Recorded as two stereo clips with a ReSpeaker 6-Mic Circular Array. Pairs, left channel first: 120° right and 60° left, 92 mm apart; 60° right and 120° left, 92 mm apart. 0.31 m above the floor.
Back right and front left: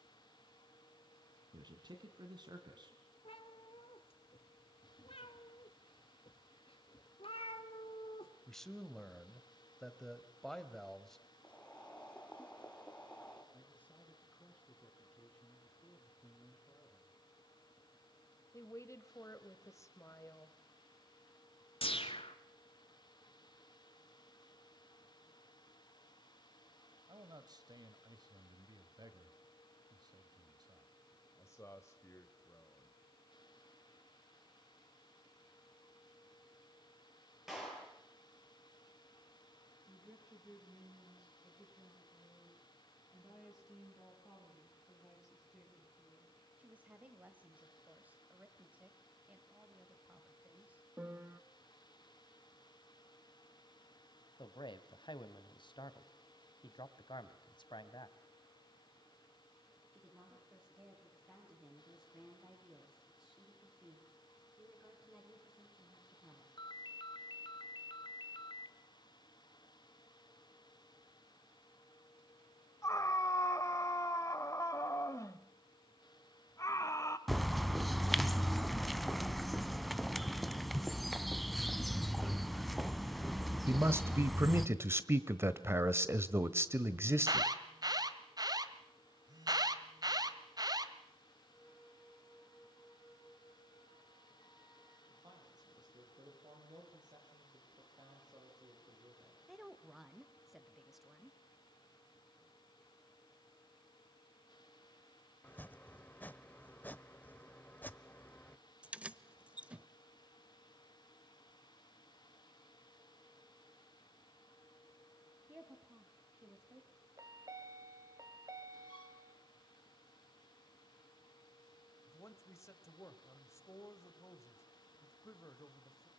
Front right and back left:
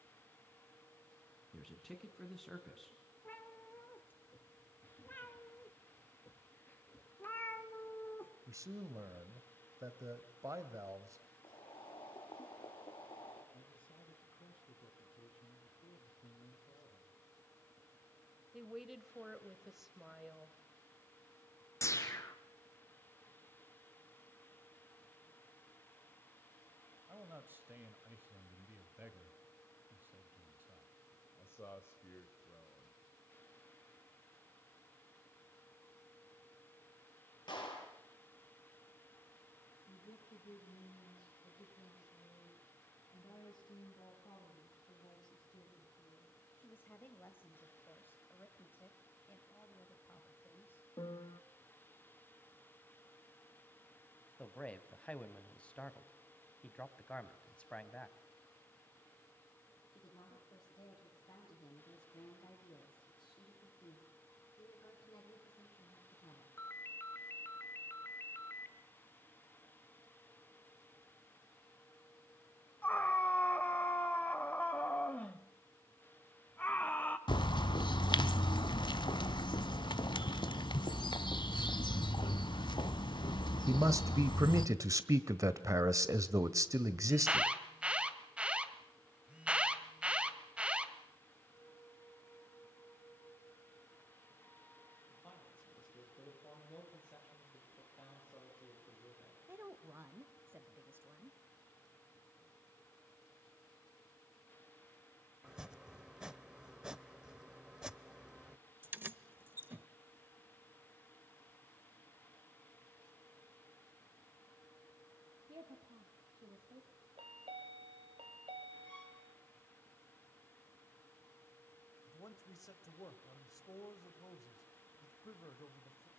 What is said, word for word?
Here's a ticket for the circus. We soon learn that the bivalves They waited for it with a smile. I will not stay in Iceland and be a beggar, he said to himself. I saw a spear thrown. Investigated meaning of different words, and I assumed all colonies for rights of business here. She was having lessons, of course, arithmetic, and all the other proper things. So brave, the highwayman was startled. He dropped the garment and sprang back. He did not at first dare to expound to him those grand ideas which suited his views in regard to magnificence and hospitality. He must be permitted to speak of that Paris as though it still existed. They don't run, said the biggest one. Here, Papa, he whispered. At once we set to work on scores of hoses which quivered over the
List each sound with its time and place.
1.5 s a man speaking: 25° left, 2.5 m
3.2 s a cat meowing: 130° right, 1.7 m
8.5 s a man speaking: 155° left, 1.9 m
11.4 s boiling: 45° right, 2.5 m
13.5 s a man speaking: 50° right, 5 m
18.5 s a woman speaking: 155° right, 1.8 m
21.8 s a whoosh: 120° right, 1.7 m
27.1 s a man speaking: 60° left, 1.9 m
31.4 s a man speaking: 100° right, 1.2 m
37.5 s a clap: 25° right, 6.5 m
39.9 s a woman speaking: 25° right, 8.5 m
46.6 s a woman speaking: 5° right, 1.9 m
51.0 s a piano: 15° right, 1.0 m
54.4 s a man speaking: 135° right, 1.8 m
59.9 s a woman speaking: 15° right, 9 m
66.6 s a ringtone: 115° right, 1.0 m
72.8 s a scream: 115° right, 1.0 m
77.3 s a bird: 30° right, 0.8 m
83.7 s a man speaking: 100° left, 1.3 m
87.1 s an alarm: 45° left, 1.5 m
91.5 s a flute: 10° right, 9 m
95.1 s a man speaking: 15° left, 10 m
99.5 s a woman speaking: 145° left, 1.3 m
105.4 s chopping: 170° right, 0.5 m
108.8 s keys jangling: 110° left, 0.5 m
115.5 s a woman speaking: 130° left, 2.5 m
117.2 s a chime: 115° left, 1.2 m
118.9 s a violin: 130° right, 3 m
122.1 s a man speaking: 80° right, 1.9 m